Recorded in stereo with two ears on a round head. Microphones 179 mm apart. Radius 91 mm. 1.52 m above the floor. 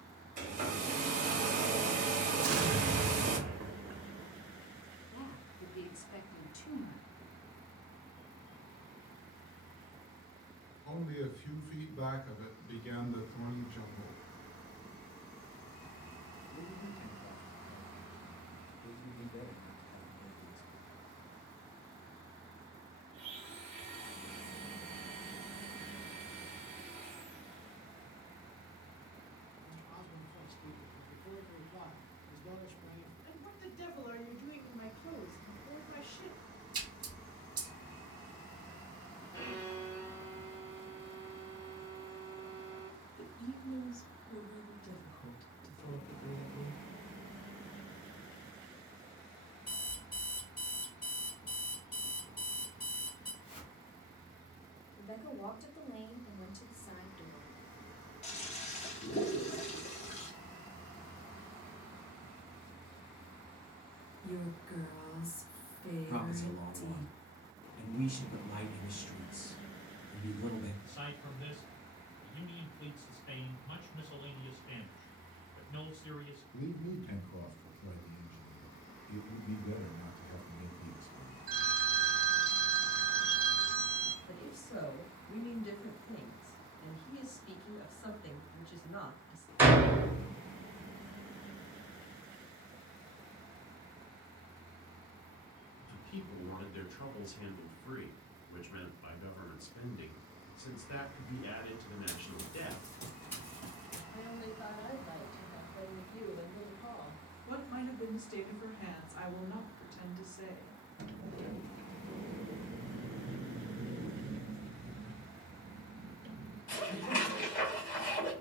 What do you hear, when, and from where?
0.4 s a hair dryer: 40° right (ahead or behind), 0.7 m
2.4 s an explosion: 55° right (ahead or behind), 0.7 m
5.1 s a woman speaking: 65° left (ahead or behind), 0.7 m
10.8 s a man speaking: 45° left (ahead or behind), 1.2 m
16.5 s a man speaking: 50° left (ahead or behind), 0.6 m
23.1 s a blender: 30° right (ahead or behind), 0.7 m
29.6 s a man speaking: 25° left (ahead or behind), 0.6 m
33.2 s a woman speaking: 50° left (ahead or behind), 1.1 m
36.7 s a splash: 20° right (ahead or behind), 0.7 m
39.3 s a violin: 20° left (ahead or behind), 0.9 m
43.0 s a woman speaking: 50° left (ahead or behind), 1.2 m
49.7 s an alarm clock: 30° left (ahead or behind), 1.7 m
53.4 s a whoosh: 30° left (ahead or behind), 0.9 m
55.0 s a woman speaking: 30° left (ahead or behind), 0.7 m
58.2 s a toilet flushing: 35° left (ahead or behind), 0.6 m
64.2 s a woman speaking: 50° left (ahead or behind), 1.5 m
66.1 s a man speaking: 45° left (ahead or behind), 1.0 m
70.8 s a man speaking: 60° left (ahead or behind), 1.4 m
76.5 s a man speaking: 60° left (ahead or behind), 1.1 m
81.5 s a phone ringing: 45° right (ahead or behind), 0.6 m
84.2 s a woman speaking: 75° left (ahead or behind), 1.5 m
89.6 s a door slam: 10° right (ahead or behind), 0.6 m
95.8 s a man speaking: 80° left, 1.1 m
102.1 s running footsteps: 30° left (ahead or behind), 1.7 m; by 104.0 s centre (ahead or behind), 1.6 m
104.1 s a woman speaking: 55° left (ahead or behind), 1.0 m
107.5 s a woman speaking: 50° left (ahead or behind), 0.9 m
111.0 s a sliding door: 40° right (ahead or behind), 0.6 m
116.7 s dishes clattering: 40° left (ahead or behind), 1.5 m